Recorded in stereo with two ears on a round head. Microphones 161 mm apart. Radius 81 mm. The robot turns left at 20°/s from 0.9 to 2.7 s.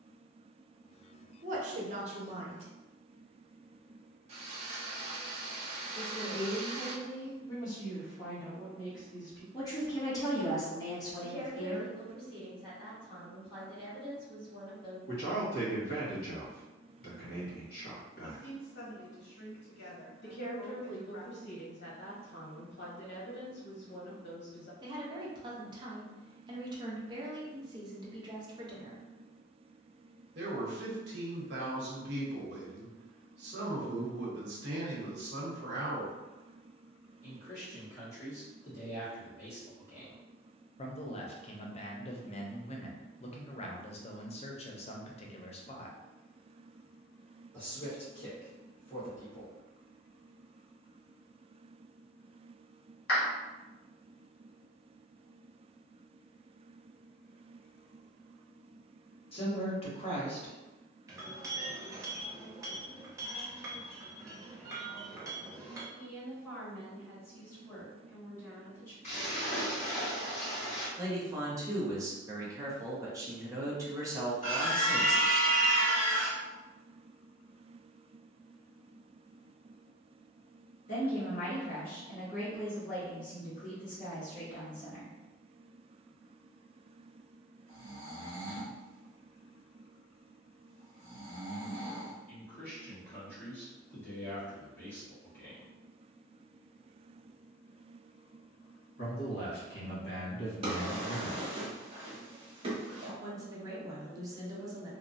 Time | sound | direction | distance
1.4 | a woman speaking | 45° right (ahead or behind) | 0.7 m
4.3 | sawing | 35° right (ahead or behind) | 0.7 m
6.0 | a woman speaking | 40° left (ahead or behind) | 1.2 m
7.5 | a woman speaking | 20° left (ahead or behind) | 1.4 m
9.5 | a woman speaking | 20° left (ahead or behind) | 0.9 m
11.2 | a woman speaking | 30° left (ahead or behind) | 1.2 m
15.1 | a man speaking | 55° left (ahead or behind) | 1.4 m
18.2 | a woman speaking | 65° left (ahead or behind) | 1.0 m
20.2 | a woman speaking | 65° left (ahead or behind) | 0.8 m
24.8 | a woman speaking | 25° right (ahead or behind) | 0.8 m
30.4 | a man speaking | 65° right (ahead or behind) | 1.0 m
37.2 | a man speaking | 15° left (ahead or behind) | 1.5 m
40.8 | a man speaking | 35° left (ahead or behind) | 0.5 m
47.5 | a man speaking | 10° left (ahead or behind) | 1.5 m
53.1 | a clap | 65° left (ahead or behind) | 1.3 m
59.3 | a woman speaking | 30° left (ahead or behind) | 1.0 m
61.1 | a clink | 20° right (ahead or behind) | 0.7 m
66.0 | a woman speaking | 15° left (ahead or behind) | 1.7 m
69.0 | a splash | 35° left (ahead or behind) | 1.8 m
71.0 | a man speaking | 20° right (ahead or behind) | 0.7 m
74.4 | a scream | 45° left (ahead or behind) | 1.8 m
80.9 | a woman speaking | 40° left (ahead or behind) | 0.8 m
87.7 | snoring | 25° left (ahead or behind) | 1.2 m
92.3 | a man speaking | 15° left (ahead or behind) | 1.6 m
99.0 | a man speaking | 60° left (ahead or behind) | 1.4 m
100.6 | a drawer | 30° right (ahead or behind) | 0.9 m
103.2 | a woman speaking | 20° right (ahead or behind) | 0.8 m